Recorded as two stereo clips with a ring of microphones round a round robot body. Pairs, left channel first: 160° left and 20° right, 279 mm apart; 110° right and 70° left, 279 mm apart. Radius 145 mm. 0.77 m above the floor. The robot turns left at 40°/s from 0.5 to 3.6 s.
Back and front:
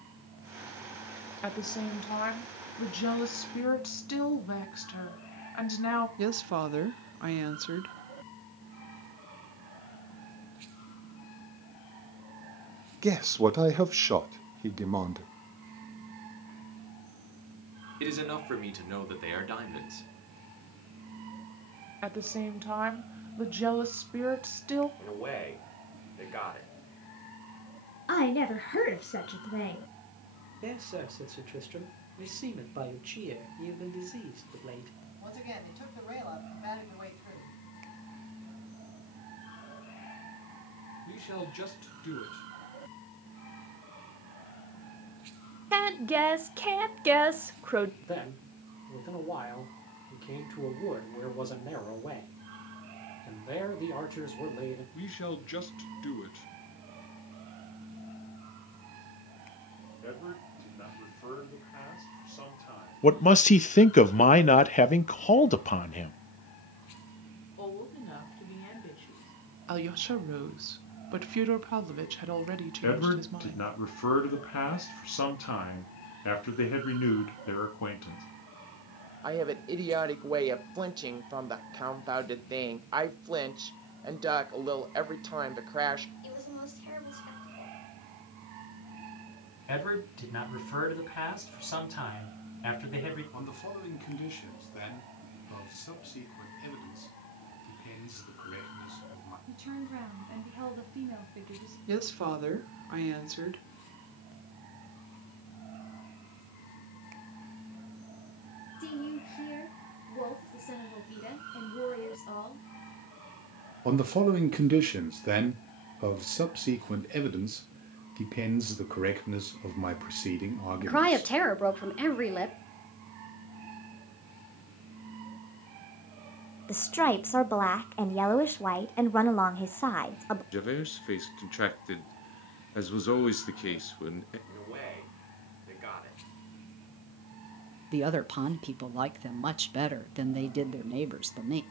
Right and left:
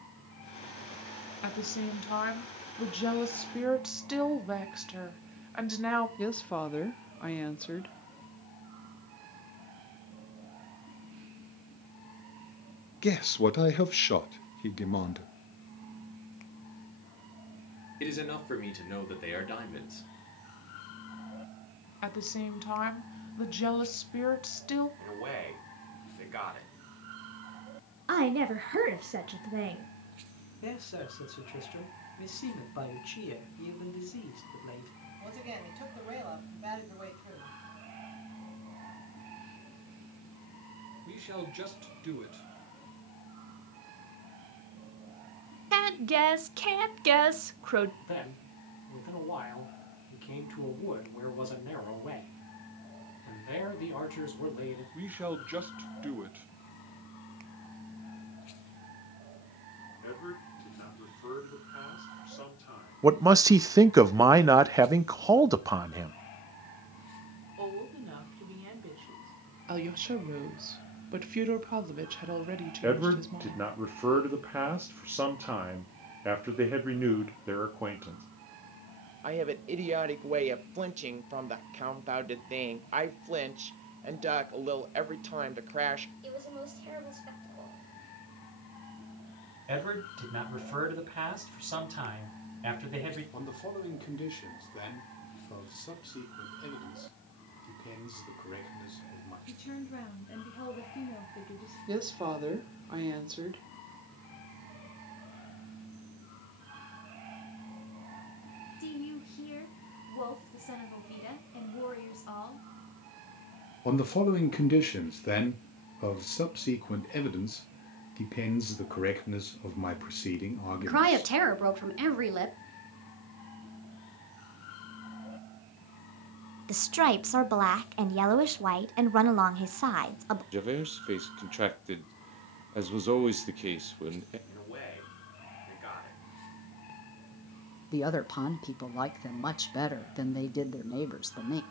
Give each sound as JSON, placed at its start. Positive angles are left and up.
{"t": 1.4, "sound": "a woman speaking", "azimuth_deg": -120, "distance_m": 1.6}
{"t": 6.2, "sound": "a woman speaking", "azimuth_deg": -30, "distance_m": 0.6}
{"t": 13.0, "sound": "a man speaking", "azimuth_deg": -95, "distance_m": 0.6}
{"t": 18.0, "sound": "a man speaking", "azimuth_deg": -55, "distance_m": 2.0}
{"t": 22.0, "sound": "a woman speaking", "azimuth_deg": -105, "distance_m": 1.1}
{"t": 25.0, "sound": "a man speaking", "azimuth_deg": 75, "distance_m": 3.0}
{"t": 28.1, "sound": "a woman speaking", "azimuth_deg": 110, "distance_m": 1.0}
{"t": 30.6, "sound": "a man speaking", "azimuth_deg": -85, "distance_m": 2.0}
{"t": 35.2, "sound": "a man speaking", "azimuth_deg": 135, "distance_m": 5.0}
{"t": 41.0, "sound": "a man speaking", "azimuth_deg": 115, "distance_m": 3.0}
{"t": 45.7, "sound": "a woman speaking", "azimuth_deg": 60, "distance_m": 0.8}
{"t": 48.0, "sound": "a man speaking", "azimuth_deg": -125, "distance_m": 4.0}
{"t": 54.9, "sound": "a man speaking", "azimuth_deg": 150, "distance_m": 1.2}
{"t": 60.0, "sound": "a man speaking", "azimuth_deg": -125, "distance_m": 4.0}
{"t": 63.0, "sound": "a man speaking", "azimuth_deg": 130, "distance_m": 0.5}
{"t": 67.6, "sound": "a woman speaking", "azimuth_deg": 110, "distance_m": 3.0}
{"t": 69.7, "sound": "a woman speaking", "azimuth_deg": 10, "distance_m": 1.2}
{"t": 72.8, "sound": "a man speaking", "azimuth_deg": 150, "distance_m": 1.2}
{"t": 79.2, "sound": "a woman speaking", "azimuth_deg": 35, "distance_m": 0.7}
{"t": 86.2, "sound": "a woman speaking", "azimuth_deg": 140, "distance_m": 4.5}
{"t": 89.7, "sound": "a man speaking", "azimuth_deg": 135, "distance_m": 4.5}
{"t": 93.3, "sound": "a man speaking", "azimuth_deg": 175, "distance_m": 2.5}
{"t": 99.5, "sound": "a woman speaking", "azimuth_deg": -55, "distance_m": 1.8}
{"t": 101.9, "sound": "a woman speaking", "azimuth_deg": -5, "distance_m": 1.8}
{"t": 108.8, "sound": "a woman speaking", "azimuth_deg": -145, "distance_m": 1.4}
{"t": 113.8, "sound": "a man speaking", "azimuth_deg": -70, "distance_m": 1.0}
{"t": 120.8, "sound": "a woman speaking", "azimuth_deg": 75, "distance_m": 1.3}
{"t": 126.7, "sound": "a woman speaking", "azimuth_deg": 75, "distance_m": 0.7}
{"t": 130.5, "sound": "a man speaking", "azimuth_deg": 130, "distance_m": 0.7}
{"t": 134.5, "sound": "a man speaking", "azimuth_deg": -70, "distance_m": 3.5}
{"t": 137.9, "sound": "a woman speaking", "azimuth_deg": -55, "distance_m": 0.5}